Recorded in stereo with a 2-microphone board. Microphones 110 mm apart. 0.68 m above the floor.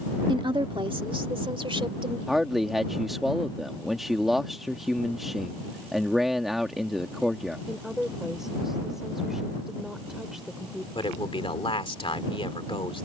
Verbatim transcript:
In other places, the censorship didn't... Hardly had she swallowed them when she lost her human shape and ran out into the courtyard. In other places, the censorship did not touch the computer. But it will be the last time he ever goes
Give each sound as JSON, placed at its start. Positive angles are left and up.
{"t": 0.3, "sound": "a woman speaking", "side_deg": -45}
{"t": 2.3, "sound": "a man speaking", "side_deg": 0}
{"t": 7.7, "sound": "a woman speaking", "side_deg": -5}
{"t": 10.9, "sound": "a man speaking", "side_deg": 55}